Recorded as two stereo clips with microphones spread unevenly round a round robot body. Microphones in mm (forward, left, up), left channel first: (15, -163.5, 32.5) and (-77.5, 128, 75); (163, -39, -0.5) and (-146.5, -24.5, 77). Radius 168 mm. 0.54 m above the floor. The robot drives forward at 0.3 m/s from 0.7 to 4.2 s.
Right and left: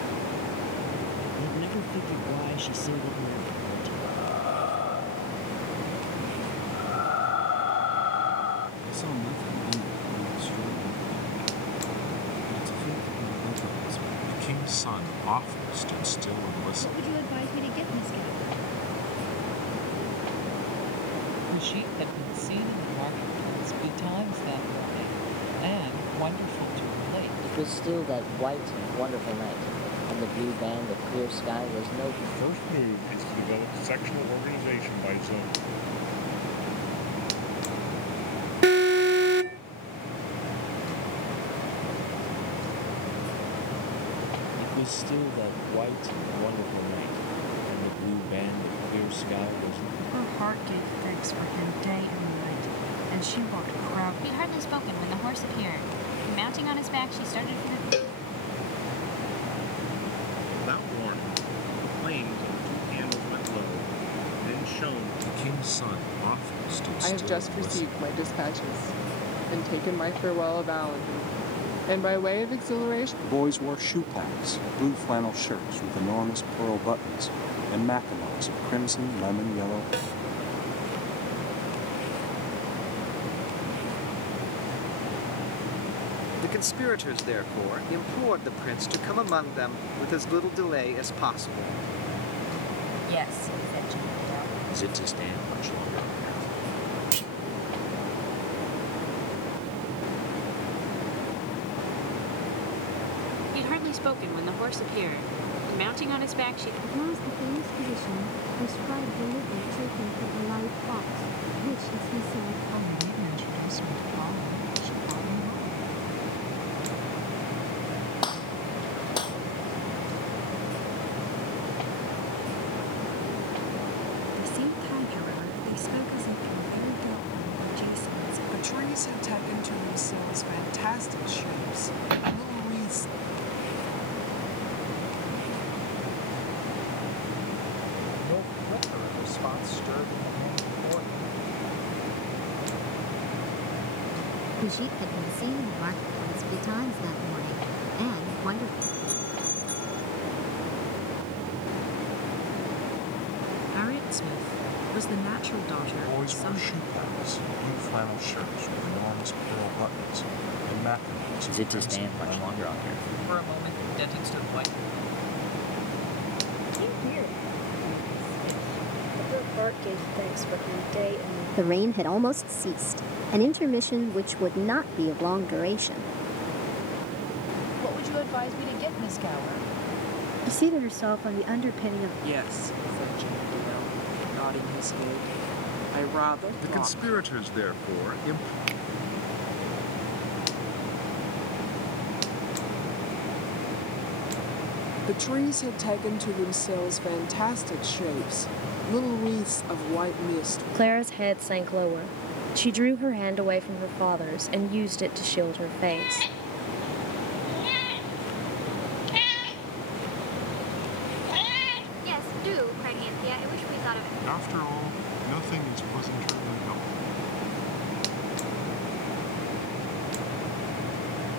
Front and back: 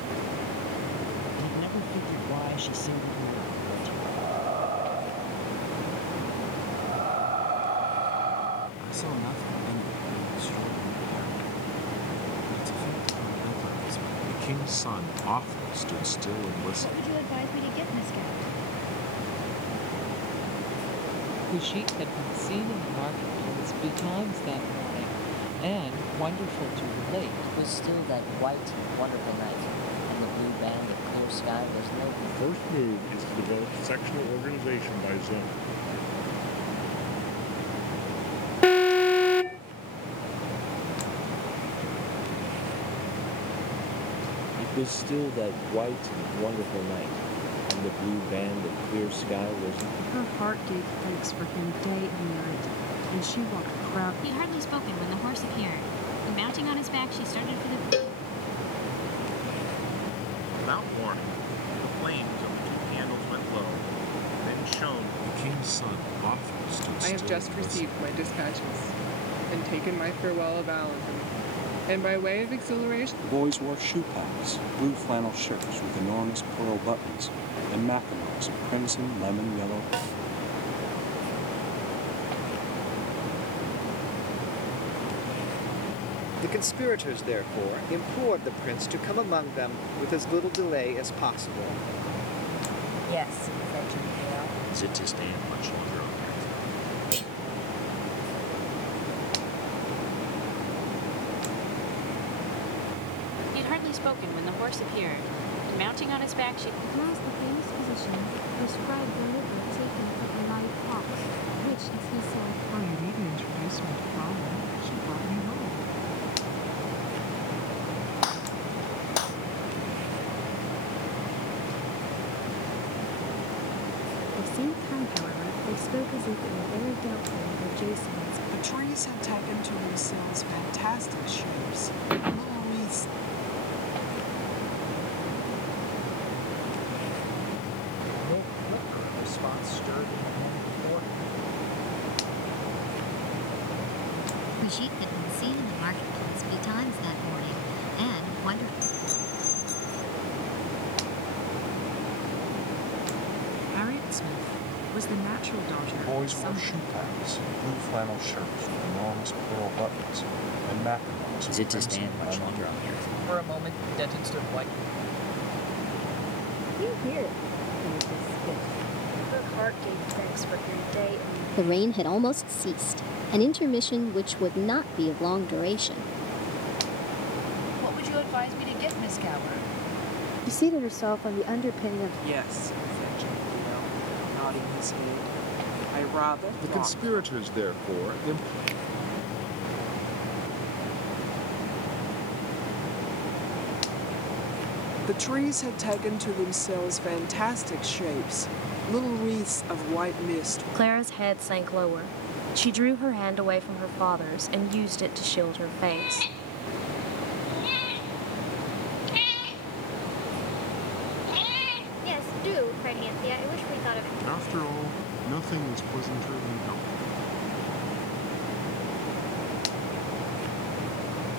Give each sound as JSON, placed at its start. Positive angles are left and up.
{"t": 1.4, "sound": "a man speaking", "azimuth_deg": -25}
{"t": 4.0, "sound": "breathing", "azimuth_deg": -115}
{"t": 8.8, "sound": "a man speaking", "azimuth_deg": 0}
{"t": 14.3, "sound": "a man speaking", "azimuth_deg": -85}
{"t": 16.8, "sound": "a woman speaking", "azimuth_deg": -25}
{"t": 21.5, "sound": "a woman speaking", "azimuth_deg": 85}
{"t": 27.4, "sound": "a man speaking", "azimuth_deg": 20}
{"t": 32.2, "sound": "a man speaking", "azimuth_deg": -50}
{"t": 38.6, "sound": "an alarm", "azimuth_deg": 60}
{"t": 44.6, "sound": "a man speaking", "azimuth_deg": -90}
{"t": 50.0, "sound": "a woman speaking", "azimuth_deg": 75}
{"t": 54.2, "sound": "a woman speaking", "azimuth_deg": -45}
{"t": 57.9, "sound": "a cowbell", "azimuth_deg": -40}
{"t": 60.6, "sound": "a man speaking", "azimuth_deg": -10}
{"t": 65.2, "sound": "a man speaking", "azimuth_deg": -125}
{"t": 67.0, "sound": "a woman speaking", "azimuth_deg": -125}
{"t": 73.2, "sound": "a man speaking", "azimuth_deg": -100}
{"t": 79.9, "sound": "a snare drum", "azimuth_deg": 165}
{"t": 86.4, "sound": "a man speaking", "azimuth_deg": -50}
{"t": 93.1, "sound": "a woman speaking", "azimuth_deg": 90}
{"t": 94.7, "sound": "a man speaking", "azimuth_deg": -25}
{"t": 97.1, "sound": "a clunk", "azimuth_deg": 100}
{"t": 103.5, "sound": "a woman speaking", "azimuth_deg": 145}
{"t": 106.8, "sound": "a woman speaking", "azimuth_deg": 25}
{"t": 112.7, "sound": "a woman speaking", "azimuth_deg": 90}
{"t": 118.2, "sound": "a gunshot", "azimuth_deg": 5}
{"t": 124.3, "sound": "a woman speaking", "azimuth_deg": 80}
{"t": 128.5, "sound": "a woman speaking", "azimuth_deg": -30}
{"t": 132.1, "sound": "a thud", "azimuth_deg": 95}
{"t": 138.2, "sound": "a man speaking", "azimuth_deg": -40}
{"t": 144.6, "sound": "a woman speaking", "azimuth_deg": 25}
{"t": 148.8, "sound": "a bicycle bell", "azimuth_deg": 15}
{"t": 153.7, "sound": "a woman speaking", "azimuth_deg": -125}
{"t": 156.0, "sound": "a man speaking", "azimuth_deg": -105}
{"t": 161.5, "sound": "a man speaking", "azimuth_deg": 0}
{"t": 163.3, "sound": "a man speaking", "azimuth_deg": -100}
{"t": 166.8, "sound": "a woman speaking", "azimuth_deg": -100}
{"t": 169.2, "sound": "a woman speaking", "azimuth_deg": 175}
{"t": 171.6, "sound": "a woman speaking", "azimuth_deg": 15}
{"t": 177.8, "sound": "a woman speaking", "azimuth_deg": 5}
{"t": 180.5, "sound": "a woman speaking", "azimuth_deg": 60}
{"t": 182.2, "sound": "a woman speaking", "azimuth_deg": 135}
{"t": 186.6, "sound": "a man speaking", "azimuth_deg": -110}
{"t": 188.7, "sound": "a finger snap", "azimuth_deg": 135}
{"t": 195.1, "sound": "a woman speaking", "azimuth_deg": -55}
{"t": 200.8, "sound": "a woman speaking", "azimuth_deg": 165}
{"t": 205.9, "sound": "a cat meowing", "azimuth_deg": -45}
{"t": 212.0, "sound": "a woman speaking", "azimuth_deg": 60}
{"t": 214.2, "sound": "a man speaking", "azimuth_deg": -80}